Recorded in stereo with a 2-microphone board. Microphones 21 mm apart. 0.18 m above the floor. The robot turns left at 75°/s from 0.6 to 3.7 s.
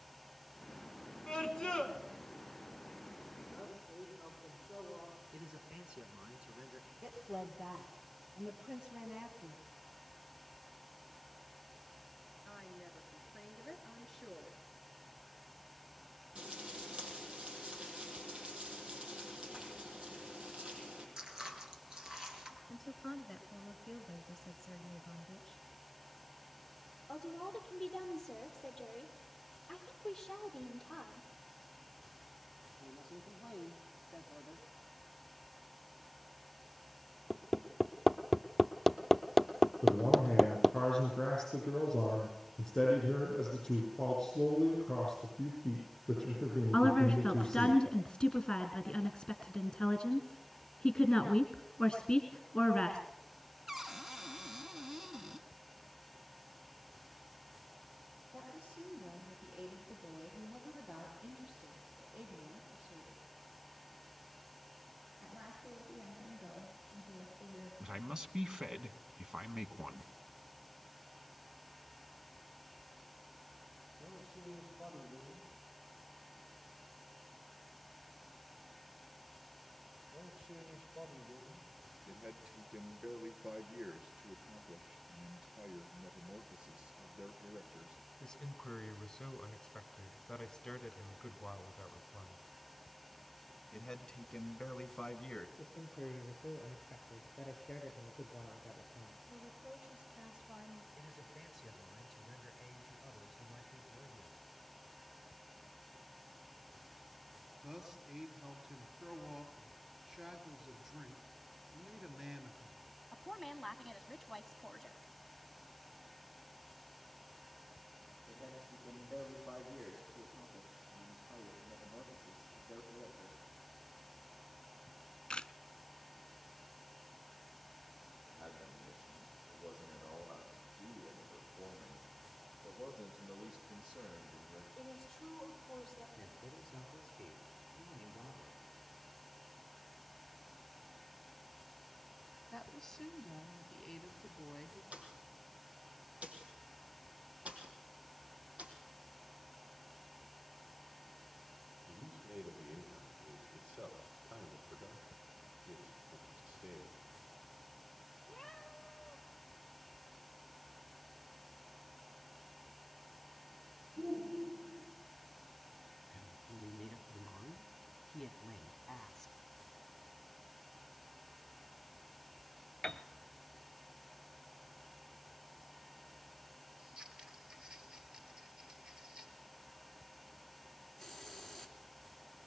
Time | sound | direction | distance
1.3 | a scream | 100° left | 1.7 m
3.5 | a man speaking | 10° right (ahead or behind) | 6 m
5.3 | a man speaking | 50° right (ahead or behind) | 1.8 m
7.0 | a woman speaking | 40° right (ahead or behind) | 4.5 m
12.4 | a woman speaking | 5° right (ahead or behind) | 3.5 m
16.4 | frying | 50° right (ahead or behind) | 6 m
21.2 | chewing | 35° right (ahead or behind) | 3.5 m
22.7 | a woman speaking | 5° left (ahead or behind) | 1.8 m
27.1 | a woman speaking | 5° left (ahead or behind) | 4.5 m
32.8 | a man speaking | 5° right (ahead or behind) | 3 m
37.3 | hammering | 5° left (ahead or behind) | 1.0 m
39.8 | a man speaking | 15° left (ahead or behind) | 8 m
46.7 | a woman speaking | 35° left (ahead or behind) | 2 m
53.7 | a cupboard door | 15° right (ahead or behind) | 1.2 m
58.3 | a woman speaking | 55° right (ahead or behind) | 6.5 m
65.2 | a woman speaking | 80° right | 9 m
67.8 | a man speaking | 35° right (ahead or behind) | 1.5 m
74.0 | a man speaking | 25° right (ahead or behind) | 7.5 m
80.1 | a man speaking | 55° right (ahead or behind) | 3.5 m
82.1 | a man speaking | 55° right (ahead or behind) | 2.5 m
88.2 | a man speaking | 25° left (ahead or behind) | 1.4 m
93.7 | a man speaking | 35° left (ahead or behind) | 1.3 m
95.6 | a man speaking | 30° left (ahead or behind) | 3.5 m
99.3 | a woman speaking | 60° right (ahead or behind) | 3.5 m
101.0 | a man speaking | 10° right (ahead or behind) | 3 m
107.6 | a man speaking | 20° right (ahead or behind) | 2.5 m
113.1 | a woman speaking | 5° left (ahead or behind) | 1.0 m
118.3 | a man speaking | 10° right (ahead or behind) | 6.5 m
124.9 | a camera shutter | 45° left (ahead or behind) | 0.5 m
128.3 | a man speaking | 20° right (ahead or behind) | 7.5 m
134.8 | a woman speaking | centre (ahead or behind) | 7 m
136.2 | a man speaking | centre (ahead or behind) | 4 m
142.5 | a woman speaking | 20° left (ahead or behind) | 1.1 m
144.9 | a pop | 80° right | 4 m
151.8 | a man speaking | 75° right (ahead or behind) | 5 m
158.2 | a cat meowing | 20° left (ahead or behind) | 2.5 m
164.0 | a shout | 70° right (ahead or behind) | 4.5 m
166.1 | a woman speaking | 15° left (ahead or behind) | 1.1 m
172.8 | a piano | 30° left (ahead or behind) | 1.0 m
176.8 | scissors | 35° right (ahead or behind) | 2.5 m
181.0 | a hiss | centre (ahead or behind) | 2.5 m